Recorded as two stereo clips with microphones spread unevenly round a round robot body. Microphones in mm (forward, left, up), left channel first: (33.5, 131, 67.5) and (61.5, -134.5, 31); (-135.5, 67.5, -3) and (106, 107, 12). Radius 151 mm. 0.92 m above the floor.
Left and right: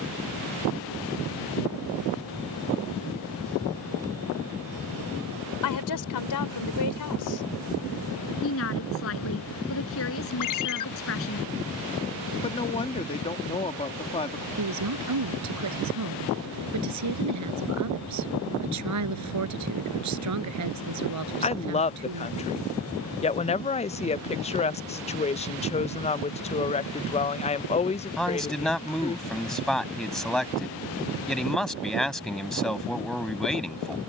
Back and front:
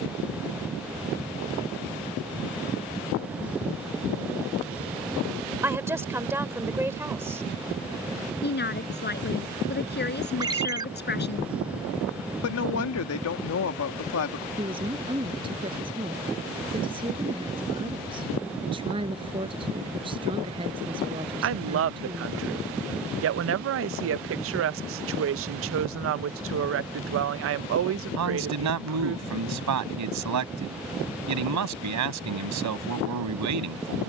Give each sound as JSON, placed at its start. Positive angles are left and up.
{"t": 5.6, "sound": "a woman speaking", "azimuth_deg": 90}
{"t": 8.4, "sound": "a woman speaking", "azimuth_deg": 145}
{"t": 10.4, "sound": "a ringtone", "azimuth_deg": 85}
{"t": 12.4, "sound": "a woman speaking", "azimuth_deg": 170}
{"t": 14.6, "sound": "a woman speaking", "azimuth_deg": -65}
{"t": 21.4, "sound": "a woman speaking", "azimuth_deg": 25}
{"t": 28.2, "sound": "a man speaking", "azimuth_deg": 10}